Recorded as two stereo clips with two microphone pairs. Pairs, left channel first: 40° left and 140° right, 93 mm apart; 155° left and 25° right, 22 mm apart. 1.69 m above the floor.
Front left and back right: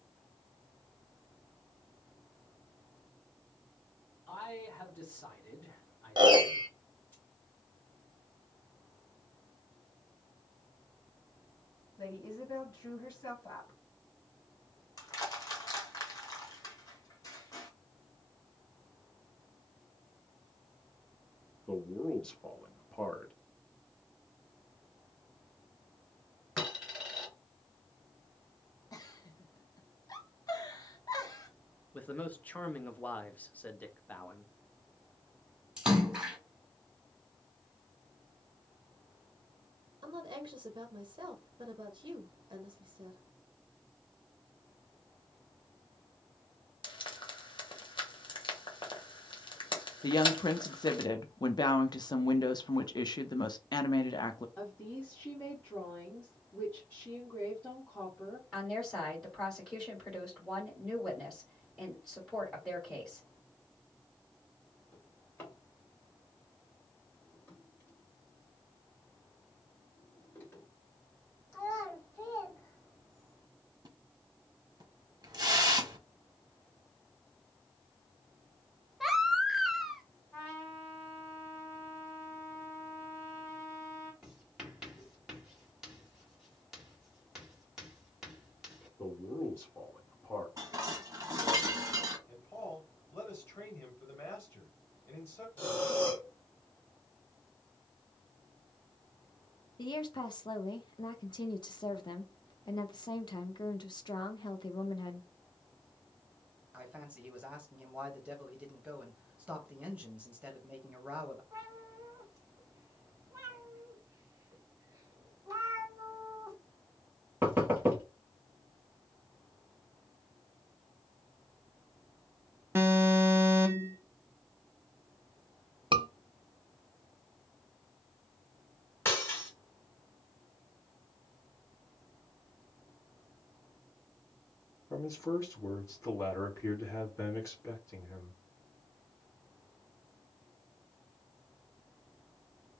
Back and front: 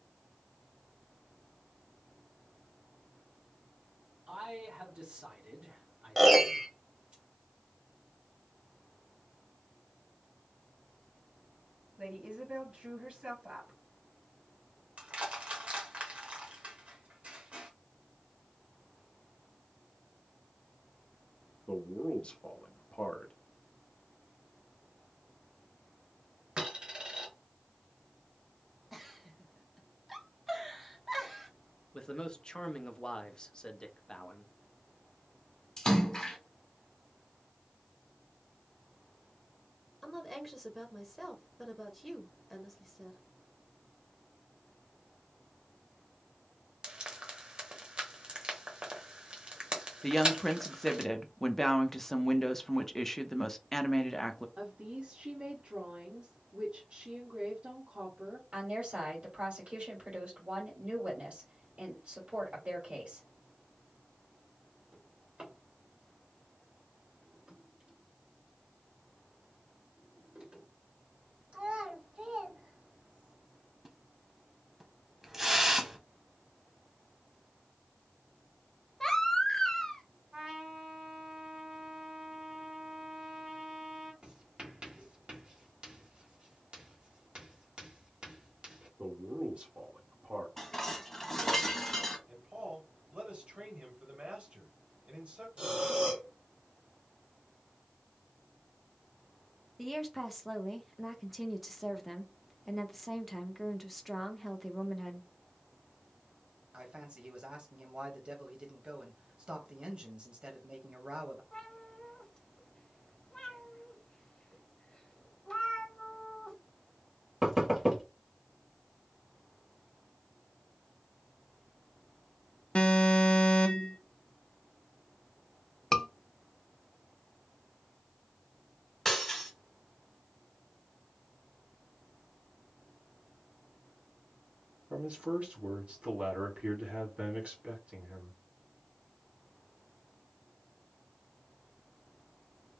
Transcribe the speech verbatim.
I have decided, I Lady Isabel drew herself up. The world's falling apart. With the most charming of wives, said Dick, bowing. I'm not anxious about myself, but about you, Leslie said. The young prince exhibited when bowing to some windows from which issued the most animated acclamation. Of these she made drawings, which she engraved on copper. On their side, the prosecution produced one new witness in support of their case. The world's falling apart. And Paul, let us train him for the master, and in such. The years passed slowly, and I continued to serve them, and at the same time grew into strong, healthy womanhood. I fancy he was asking him why the devil he didn't go and stop the engines instead of making a row about. From his first words, the latter appeared to have been expecting him.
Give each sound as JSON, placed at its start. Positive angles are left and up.
{"t": 4.3, "sound": "a man speaking", "azimuth_deg": -25, "distance_m": 1.4}
{"t": 6.2, "sound": "a piano", "azimuth_deg": -110, "distance_m": 0.7}
{"t": 12.0, "sound": "a woman speaking", "azimuth_deg": -10, "distance_m": 1.6}
{"t": 15.0, "sound": "crushing", "azimuth_deg": -10, "distance_m": 1.2}
{"t": 21.7, "sound": "a man speaking", "azimuth_deg": 120, "distance_m": 0.6}
{"t": 26.6, "sound": "a dropped coin", "azimuth_deg": -55, "distance_m": 2.5}
{"t": 28.9, "sound": "a giggle", "azimuth_deg": 55, "distance_m": 0.7}
{"t": 31.9, "sound": "a man speaking", "azimuth_deg": 110, "distance_m": 0.5}
{"t": 35.8, "sound": "a splash", "azimuth_deg": 150, "distance_m": 1.5}
{"t": 40.0, "sound": "a woman speaking", "azimuth_deg": -110, "distance_m": 0.7}
{"t": 46.8, "sound": "frying", "azimuth_deg": 15, "distance_m": 0.9}
{"t": 50.0, "sound": "a woman speaking", "azimuth_deg": 75, "distance_m": 0.5}
{"t": 54.6, "sound": "a woman speaking", "azimuth_deg": -20, "distance_m": 1.2}
{"t": 58.5, "sound": "a woman speaking", "azimuth_deg": -45, "distance_m": 1.7}
{"t": 64.9, "sound": "a drawer", "azimuth_deg": -20, "distance_m": 1.8}
{"t": 71.5, "sound": "a child speaking", "azimuth_deg": -20, "distance_m": 2.0}
{"t": 73.8, "sound": "a splash", "azimuth_deg": -95, "distance_m": 0.9}
{"t": 79.0, "sound": "a baby crying", "azimuth_deg": 135, "distance_m": 0.6}
{"t": 80.3, "sound": "a trumpet", "azimuth_deg": -20, "distance_m": 2.0}
{"t": 84.2, "sound": "writing", "azimuth_deg": -55, "distance_m": 1.9}
{"t": 89.0, "sound": "a man speaking", "azimuth_deg": -25, "distance_m": 1.2}
{"t": 90.6, "sound": "dishes clattering", "azimuth_deg": -140, "distance_m": 1.1}
{"t": 92.3, "sound": "a man speaking", "azimuth_deg": -25, "distance_m": 1.9}
{"t": 95.6, "sound": "breathing", "azimuth_deg": -25, "distance_m": 1.5}
{"t": 99.8, "sound": "a woman speaking", "azimuth_deg": 65, "distance_m": 0.6}
{"t": 106.7, "sound": "a man speaking", "azimuth_deg": -65, "distance_m": 1.4}
{"t": 111.5, "sound": "a cat meowing", "azimuth_deg": -170, "distance_m": 1.1}
{"t": 117.4, "sound": "knocking", "azimuth_deg": -85, "distance_m": 1.1}
{"t": 122.8, "sound": "an alarm", "azimuth_deg": 165, "distance_m": 0.6}
{"t": 125.9, "sound": "a scream", "azimuth_deg": -135, "distance_m": 0.5}
{"t": 129.1, "sound": "breaking glass", "azimuth_deg": 85, "distance_m": 1.6}
{"t": 134.9, "sound": "a man speaking", "azimuth_deg": -10, "distance_m": 1.7}